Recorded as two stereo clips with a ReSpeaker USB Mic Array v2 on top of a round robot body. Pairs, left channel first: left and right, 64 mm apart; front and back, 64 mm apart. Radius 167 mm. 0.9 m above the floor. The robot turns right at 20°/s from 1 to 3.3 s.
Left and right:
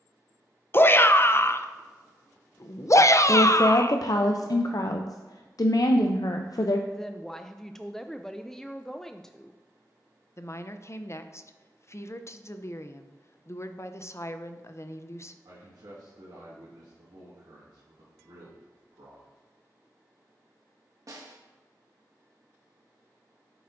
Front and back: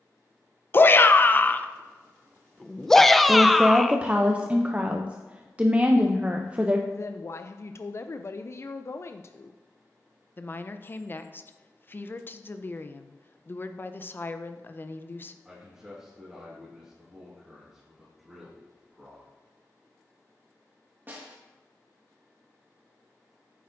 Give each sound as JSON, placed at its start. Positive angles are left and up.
{"t": 0.7, "sound": "a shout", "azimuth_deg": 45, "distance_m": 0.7}
{"t": 3.3, "sound": "a woman speaking", "azimuth_deg": 115, "distance_m": 0.5}
{"t": 6.9, "sound": "a woman speaking", "azimuth_deg": 10, "distance_m": 0.5}
{"t": 10.4, "sound": "a woman speaking", "azimuth_deg": 55, "distance_m": 0.7}
{"t": 15.4, "sound": "a man speaking", "azimuth_deg": -100, "distance_m": 2.5}
{"t": 21.1, "sound": "a snare drum", "azimuth_deg": -120, "distance_m": 1.8}